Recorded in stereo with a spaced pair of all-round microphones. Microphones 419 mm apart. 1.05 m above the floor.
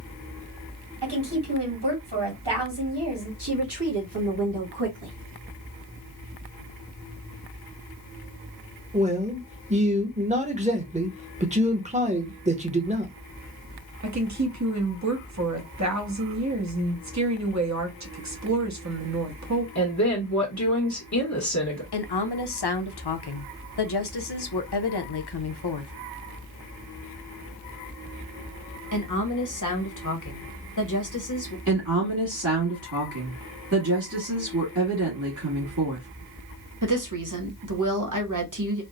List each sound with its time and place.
1.0 s a woman speaking: 65° right (ahead or behind), 2 m
3.4 s a woman speaking: 70° right (ahead or behind), 1.7 m
8.9 s a man speaking: 15° right (ahead or behind), 0.9 m
14.0 s a woman speaking: 40° right (ahead or behind), 0.9 m
19.8 s a woman speaking: 40° left (ahead or behind), 1.1 m
21.9 s a woman speaking: 65° left (ahead or behind), 0.7 m
28.9 s a woman speaking: 45° left (ahead or behind), 1.0 m
31.7 s a woman speaking: 40° right (ahead or behind), 2.5 m
36.8 s a woman speaking: 45° right (ahead or behind), 1.0 m